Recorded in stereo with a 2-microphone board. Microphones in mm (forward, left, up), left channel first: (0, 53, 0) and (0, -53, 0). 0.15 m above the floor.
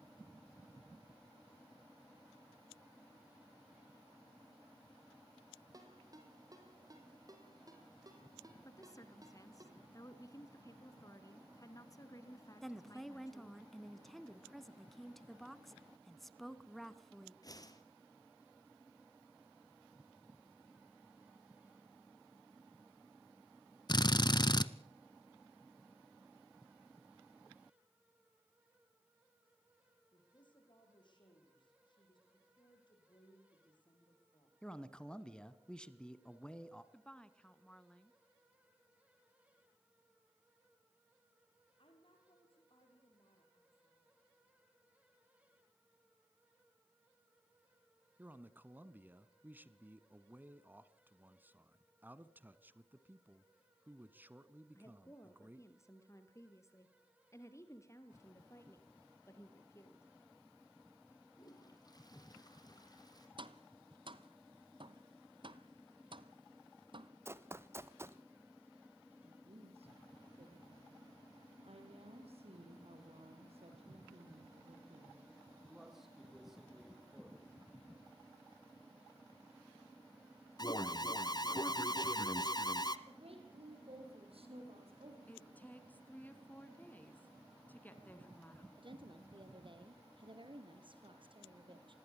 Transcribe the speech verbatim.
Then the play went on, and an attendant presently came to the box and spoke wrathfully. Here on the Columbia, we should be away off. Goodbye, Count Marling. Here on the Columbia, we should be away off to one side, out of touch with the people who would shortly become a great... I had quarreled with him some time previously, and had even challenged him to fight me, but he refused. It takes three or four days to get there from my home. Gentleman the other day had a very nice fox terrier bitch.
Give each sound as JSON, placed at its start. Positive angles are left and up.
{"t": 5.7, "sound": "a ringtone", "side_deg": -35, "distance_m": 4.0}
{"t": 8.7, "sound": "a woman speaking", "side_deg": 35, "distance_m": 1.8}
{"t": 12.6, "sound": "a woman speaking", "side_deg": 0, "distance_m": 1.1}
{"t": 17.4, "sound": "a whoosh", "side_deg": 35, "distance_m": 2.0}
{"t": 23.9, "sound": "a drill", "side_deg": 45, "distance_m": 0.8}
{"t": 30.1, "sound": "a woman speaking", "side_deg": 45, "distance_m": 7.0}
{"t": 34.6, "sound": "a man speaking", "side_deg": 10, "distance_m": 1.3}
{"t": 36.9, "sound": "a woman speaking", "side_deg": 10, "distance_m": 1.2}
{"t": 41.8, "sound": "a woman speaking", "side_deg": 60, "distance_m": 5.5}
{"t": 48.2, "sound": "a man speaking", "side_deg": -20, "distance_m": 1.1}
{"t": 54.8, "sound": "a woman speaking", "side_deg": 30, "distance_m": 2.5}
{"t": 61.4, "sound": "a toilet flushing", "side_deg": 40, "distance_m": 3.5}
{"t": 63.4, "sound": "tapping", "side_deg": -55, "distance_m": 1.2}
{"t": 67.2, "sound": "running footsteps", "side_deg": -25, "distance_m": 1.1}
{"t": 69.2, "sound": "a woman speaking", "side_deg": -70, "distance_m": 5.5}
{"t": 75.7, "sound": "a man speaking", "side_deg": -5, "distance_m": 7.0}
{"t": 80.6, "sound": "an alarm", "side_deg": 40, "distance_m": 1.2}
{"t": 83.1, "sound": "a woman speaking", "side_deg": -65, "distance_m": 7.0}
{"t": 85.3, "sound": "a woman speaking", "side_deg": 15, "distance_m": 2.0}
{"t": 88.8, "sound": "a woman speaking", "side_deg": -50, "distance_m": 3.5}